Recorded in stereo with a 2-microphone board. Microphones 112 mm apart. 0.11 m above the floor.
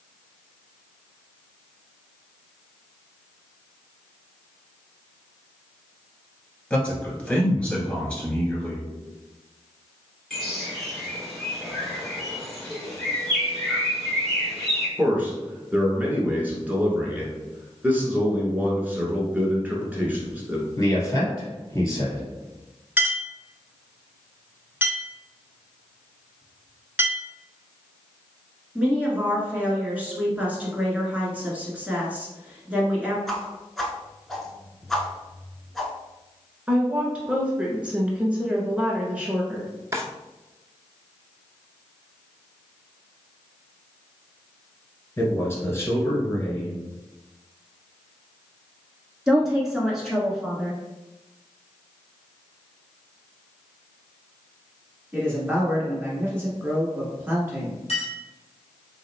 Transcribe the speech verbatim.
"That's a good thing," said Conniston, eagerly. Of course, there are many ways of delivering it. This is only one of several good interpretations that... "The effect," he said. Many of our failures sweep us to greater heights of success than we ever... I walked both routes and consider the latter the shorter. It was the silver gray. Don't take so much trouble, Father. It is embowered in a magnificent grove of plantain.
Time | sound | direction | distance
6.7 | a man speaking | 10° left (ahead or behind) | 1.6 m
10.3 | a bird | 5° left (ahead or behind) | 2.0 m
15.0 | a man speaking | 15° right (ahead or behind) | 1.1 m
20.8 | a man speaking | 30° left (ahead or behind) | 2.0 m
23.0 | a clink | 15° right (ahead or behind) | 0.7 m
28.8 | a woman speaking | 15° right (ahead or behind) | 1.2 m
33.3 | a whoosh | centre (ahead or behind) | 0.7 m
36.7 | a woman speaking | 10° right (ahead or behind) | 1.1 m
39.9 | a drawer | 25° right (ahead or behind) | 0.7 m
45.2 | a man speaking | 20° left (ahead or behind) | 1.2 m
49.3 | a woman speaking | 5° right (ahead or behind) | 1.1 m
55.1 | a man speaking | 20° right (ahead or behind) | 1.5 m
57.9 | a clink | 65° left (ahead or behind) | 2.0 m